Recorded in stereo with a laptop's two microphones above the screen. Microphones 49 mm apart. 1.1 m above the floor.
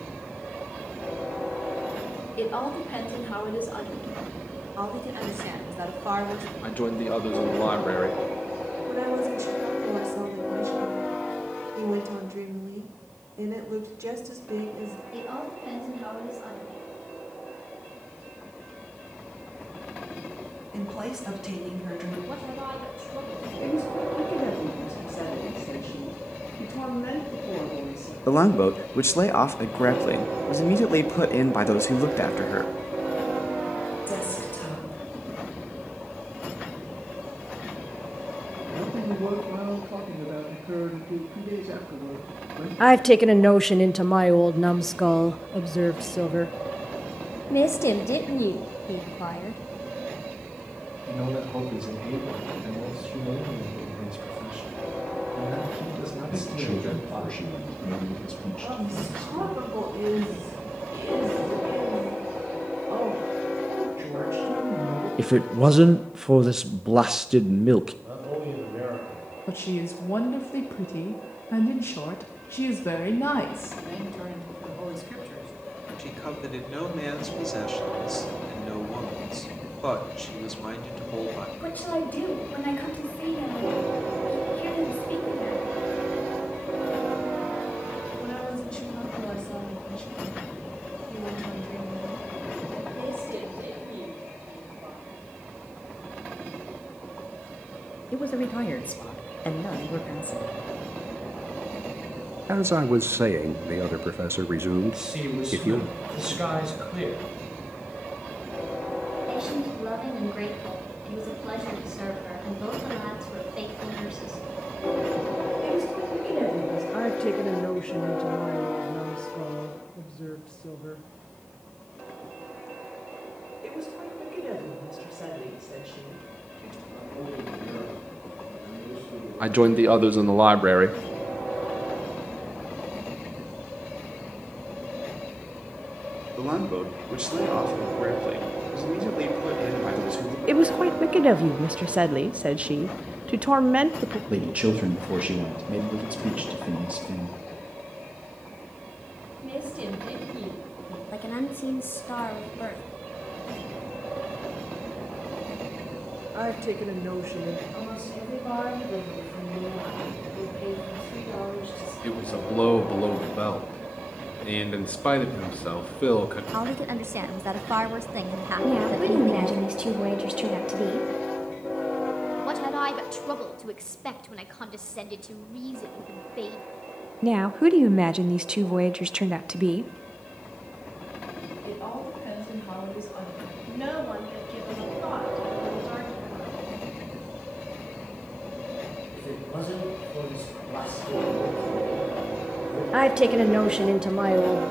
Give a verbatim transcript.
It all depends on how it is uttered. All we can understand is that a far worse... I joined the others in the library. When I was in Chicago, I saw the question. He went on dreamily, and it looked just as big as... It all depends on how it is uttered. In place of taking her dream... What have I got trouble? Things were wicked evidence, he said at extension. He tormented the poor boys. The longboat, which lay off at grappling, was immediately put in by those who looked after her. Desktop. Nothing worthwhile talking about occurred until two days afterward. I've taken a notion into my old numbskull, observed Silver. Missed him, didn't you? He inquired. You know that Hope is enabled and most humiliated in his profession. And that he does not see children flourishing in his speech. Unscorable is, is, is, oh, George. If it wasn't for this blasted milk. Not only in America. But she is wonderfully pretty, and in short, she is very nice. Then turned to the Holy Scriptures. She coveted no man's possessions and no woman's. But she was minded to hold on. What shall I do when I come to see him? Hear him speak again? When I was in Chicago, I saw him in Chicago. He went on dreaming. This didn't take me. It was a retired spot, and none were passing. As I was saying, the other professor resumed. Sea was smooth, the skies clear. Loving and grateful, it was a pleasure to serve her, and both the lads were faithful nurses. I've taken a notion into my old numbskull, observed Silver. It was quite wicked of you, Mister Sedley, said she. I joined the others in the library. The longboat, which lay off at grappling, was immediately put in by those who... It was quite wicked of you, Mister Sedley, said she, to torment the... Lady Chiltern, before she went, made a little speech to Phineas Finn. Missed him, didn't you? Like an unseen star of birth. I've taken a notion of almost everybody visited from New York will pay for three dollars to... It was a blow below the belt. And in spite of himself, Phil could... All he could understand was that a far worse thing had happened. Now, what do you imagine these two voyagers turned out to be? What had I but trouble to expect when I condescended to reason with a babe? Now, who do you imagine these two voyagers turned out to be? It all depends on how it is uttered. No one had given a thought to what was argued. If it wasn't for this blasted... I've taken a notion into my old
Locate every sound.
2.4 s a woman speaking: 40° left (ahead or behind), 3.5 m
4.8 s a woman speaking: 60° right (ahead or behind), 3 m
6.6 s a man speaking: 35° left (ahead or behind), 1.2 m
8.9 s a woman speaking: 80° right, 3 m
15.1 s a woman speaking: 20° right (ahead or behind), 7.5 m
20.7 s a woman speaking: 5° right (ahead or behind), 9 m
22.3 s a woman speaking: 35° right (ahead or behind), 1.6 m
23.6 s a woman speaking: 75° left (ahead or behind), 2.5 m
28.3 s a man speaking: 65° left (ahead or behind), 0.9 m
34.1 s a woman speaking: 40° left (ahead or behind), 5.5 m
38.7 s a man speaking: 65° right (ahead or behind), 2 m
42.8 s a woman speaking: 5° left (ahead or behind), 0.5 m
47.5 s a woman speaking: 70° left (ahead or behind), 1.2 m
51.1 s a man speaking: 15° right (ahead or behind), 7.5 m
56.3 s a man speaking: 20° left (ahead or behind), 6.5 m
58.6 s a woman speaking: 80° right, 3.5 m
65.2 s a man speaking: 10° right (ahead or behind), 0.6 m
68.0 s a man speaking: 50° right (ahead or behind), 4.5 m
69.5 s a woman speaking: 60° left (ahead or behind), 1.3 m
73.8 s a man speaking: centre (ahead or behind), 3 m
76.0 s a man speaking: 10° left (ahead or behind), 3 m
81.6 s a woman speaking: 40° left (ahead or behind), 6 m
88.2 s a woman speaking: 25° left (ahead or behind), 5.5 m
92.9 s a woman speaking: 45° right (ahead or behind), 5.5 m
98.1 s a man speaking: 35° left (ahead or behind), 1.8 m
102.5 s a man speaking: 60° right (ahead or behind), 0.7 m
104.9 s a man speaking: 10° right (ahead or behind), 5.5 m
109.3 s a woman speaking: 15° right (ahead or behind), 9 m
115.6 s a woman speaking: 5° right (ahead or behind), 4.5 m
116.9 s a woman speaking: 20° left (ahead or behind), 1.2 m
123.6 s a woman speaking: 15° right (ahead or behind), 5 m
126.9 s a man speaking: 15° left (ahead or behind), 7.5 m
129.4 s a man speaking: 35° right (ahead or behind), 0.6 m
136.4 s a man speaking: 20° right (ahead or behind), 3.5 m
140.5 s a woman speaking: 25° right (ahead or behind), 0.6 m
144.3 s a man speaking: 30° right (ahead or behind), 1.5 m
149.4 s a woman speaking: 25° right (ahead or behind), 6 m
151.1 s a woman speaking: 50° left (ahead or behind), 2 m
156.3 s a woman speaking: 70° right (ahead or behind), 1.6 m
157.7 s a woman speaking: 35° left (ahead or behind), 7 m
162.0 s a man speaking: 30° left (ahead or behind), 1.8 m
166.5 s a woman speaking: 55° right (ahead or behind), 0.7 m
168.6 s a woman speaking: 25° right (ahead or behind), 1.7 m
172.4 s a woman speaking: 15° left (ahead or behind), 0.9 m
177.2 s a woman speaking: 20° right (ahead or behind), 0.6 m
181.6 s a woman speaking: 60° left (ahead or behind), 7 m
183.7 s a woman speaking: centre (ahead or behind), 9 m
189.1 s a man speaking: 35° left (ahead or behind), 5.5 m
192.9 s a woman speaking: 20° right (ahead or behind), 1.0 m